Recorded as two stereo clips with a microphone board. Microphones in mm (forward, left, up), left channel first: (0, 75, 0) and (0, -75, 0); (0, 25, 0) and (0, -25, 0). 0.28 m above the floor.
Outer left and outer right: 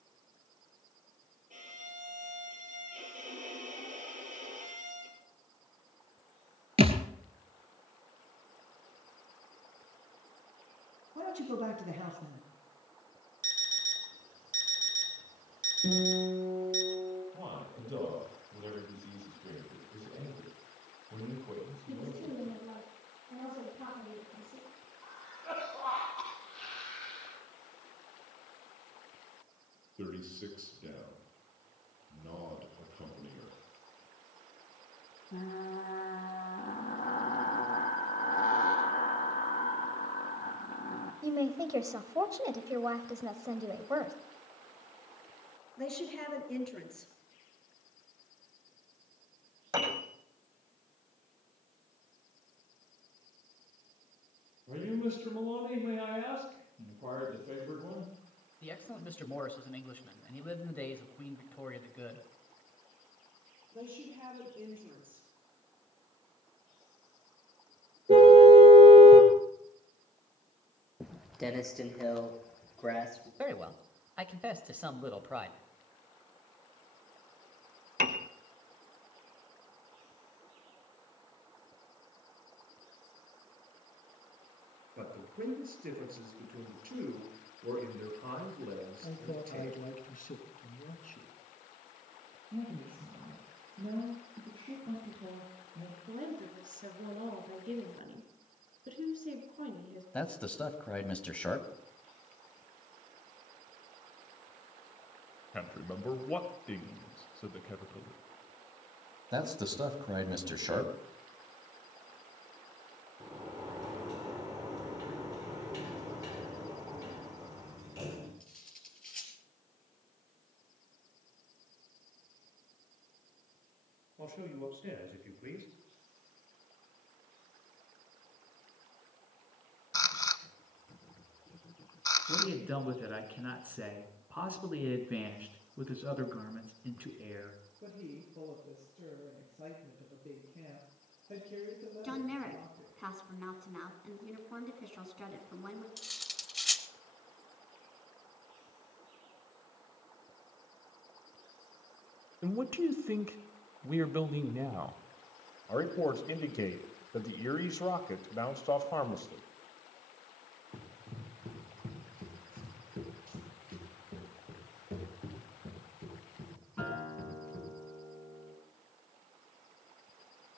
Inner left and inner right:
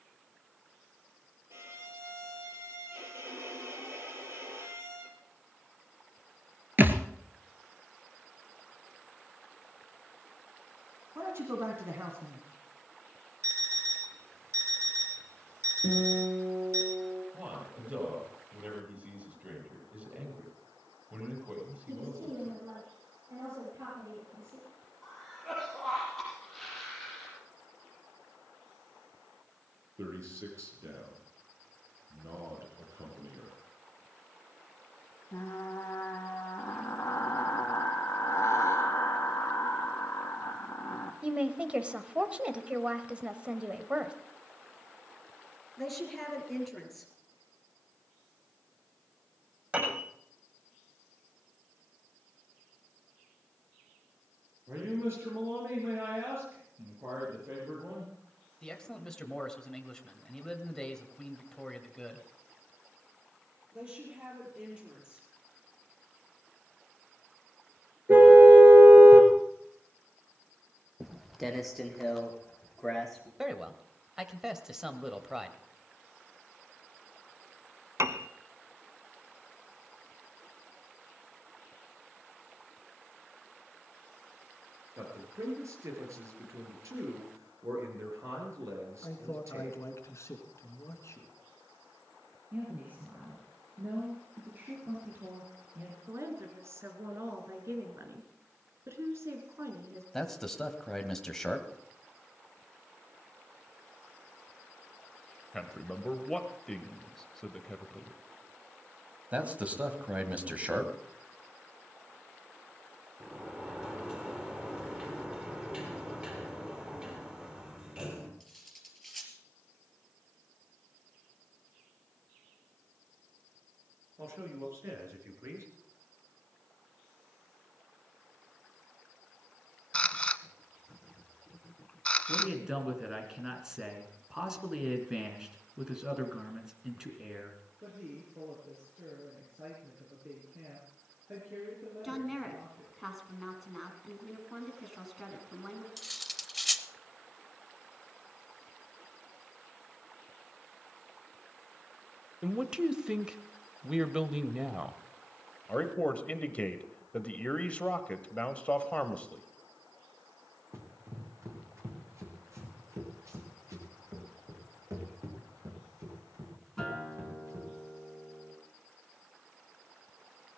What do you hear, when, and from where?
1.5 s a violin: 60° right (ahead or behind), 3 m
6.8 s a thud: 40° right (ahead or behind), 1.2 m
11.2 s a man speaking: 55° right (ahead or behind), 2 m
13.4 s an alarm clock: 70° right (ahead or behind), 2 m
15.8 s a guitar: 75° right (ahead or behind), 5.5 m
17.3 s a man speaking: 35° right (ahead or behind), 7.5 m
21.9 s a woman speaking: 80° right, 6.5 m
25.0 s a cough: 5° right (ahead or behind), 6 m
30.0 s a man speaking: 70° right (ahead or behind), 5 m
35.3 s frying: 65° left (ahead or behind), 3.5 m
41.2 s a woman speaking: 25° right (ahead or behind), 1.0 m
45.8 s a woman speaking: 5° left (ahead or behind), 4.5 m
49.7 s a piano: 30° right (ahead or behind), 6.5 m
54.7 s a man speaking: 55° right (ahead or behind), 6.5 m
58.6 s a man speaking: 10° left (ahead or behind), 1.6 m
63.7 s a woman speaking: 35° right (ahead or behind), 6 m
68.1 s a car horn: 40° right (ahead or behind), 2.5 m
71.0 s footsteps: 5° right (ahead or behind), 1.7 m; by 73.3 s 5° left (ahead or behind), 5 m
73.4 s a man speaking: 10° right (ahead or behind), 1.2 m
78.0 s a piano: 75° right (ahead or behind), 0.7 m
85.0 s a man speaking: 75° right (ahead or behind), 5 m
89.0 s a man speaking: 70° left (ahead or behind), 2.5 m
92.5 s a woman speaking: 40° right (ahead or behind), 3.5 m
96.1 s a woman speaking: 60° right (ahead or behind), 3 m
100.1 s a man speaking: 10° left (ahead or behind), 1.3 m
105.5 s a man speaking: 10° left (ahead or behind), 1.1 m
109.3 s a man speaking: 30° right (ahead or behind), 1.8 m
113.2 s a sliding door: 20° right (ahead or behind), 4 m
118.4 s cutlery clinking: 5° left (ahead or behind), 3.5 m
124.2 s a man speaking: 75° right (ahead or behind), 4.5 m
129.9 s a camera shutter: 25° left (ahead or behind), 0.5 m
132.3 s a man speaking: 10° right (ahead or behind), 3 m
137.8 s a woman speaking: 50° right (ahead or behind), 5 m
142.0 s a woman speaking: centre (ahead or behind), 3 m
146.0 s cutlery clinking: centre (ahead or behind), 0.7 m
152.4 s a man speaking: 15° right (ahead or behind), 0.9 m
155.7 s a man speaking: 25° left (ahead or behind), 1.2 m
160.7 s running footsteps: 60° right (ahead or behind), 3.5 m; by 167.7 s 80° right, 6.5 m
166.8 s a guitar: 10° left (ahead or behind), 3 m